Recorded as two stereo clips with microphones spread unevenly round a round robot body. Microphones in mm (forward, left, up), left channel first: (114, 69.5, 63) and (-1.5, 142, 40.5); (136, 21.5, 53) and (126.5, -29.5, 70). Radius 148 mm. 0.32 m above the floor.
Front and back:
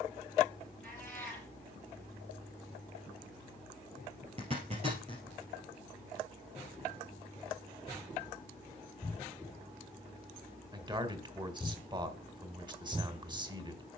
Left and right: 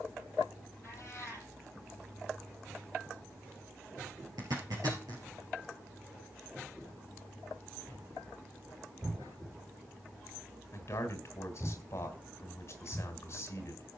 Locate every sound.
0.8 s a cat meowing: 170° left, 4.5 m
4.4 s a zipper: 145° right, 1.9 m
10.7 s a man speaking: 95° left, 3 m